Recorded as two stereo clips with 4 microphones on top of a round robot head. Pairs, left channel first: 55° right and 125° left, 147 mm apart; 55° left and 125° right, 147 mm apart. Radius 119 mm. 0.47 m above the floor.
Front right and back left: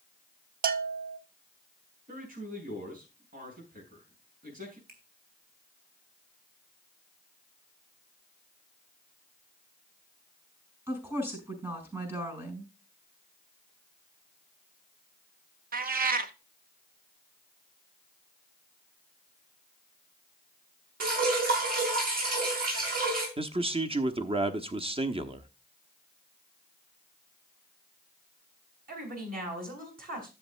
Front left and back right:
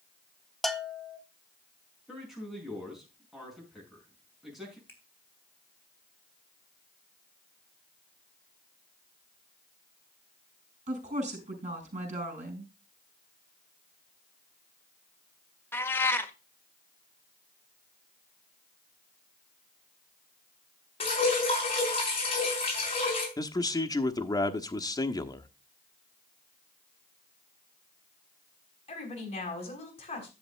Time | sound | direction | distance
0.6 | a bell | 145° left | 0.7 m
2.1 | a man speaking | 150° left | 5 m
4.9 | a finger snap | 130° left | 3.5 m
10.9 | a woman speaking | 165° right | 5 m
15.7 | a cat meowing | 130° left | 1.1 m
21.0 | dripping | 105° left | 5 m
23.4 | a man speaking | 110° left | 1.2 m
28.9 | a woman speaking | 105° left | 4.5 m